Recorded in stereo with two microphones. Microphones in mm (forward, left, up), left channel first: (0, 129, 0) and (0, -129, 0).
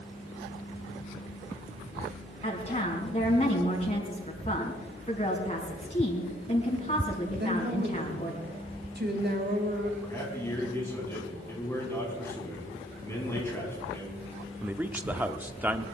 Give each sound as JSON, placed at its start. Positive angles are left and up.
{"t": 2.4, "sound": "a woman speaking", "side_deg": 25, "distance_m": 5.0}
{"t": 7.3, "sound": "a woman speaking", "side_deg": -45, "distance_m": 2.5}
{"t": 10.0, "sound": "a man speaking", "side_deg": 10, "distance_m": 5.0}
{"t": 14.6, "sound": "a man speaking", "side_deg": -5, "distance_m": 0.8}